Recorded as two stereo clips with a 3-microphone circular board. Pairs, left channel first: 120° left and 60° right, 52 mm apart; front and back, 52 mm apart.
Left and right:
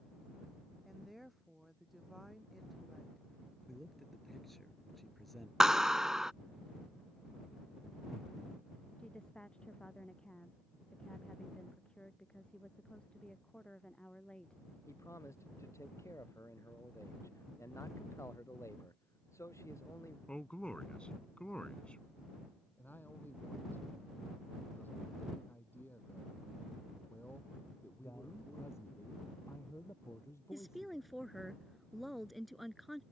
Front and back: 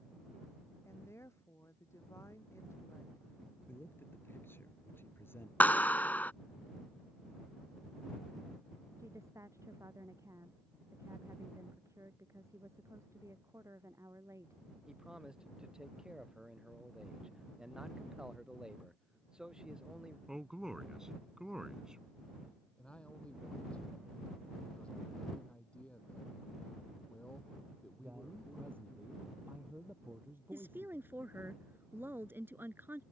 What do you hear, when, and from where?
0.8 s a woman speaking: 30° left
3.7 s a man speaking: 30° left
5.6 s a clap: 10° left
9.0 s a woman speaking: 170° right
14.9 s a man speaking: 105° left
20.3 s a man speaking: 130° left
22.8 s a man speaking: 70° left
28.0 s a man speaking: 135° left
30.5 s a woman speaking: 150° right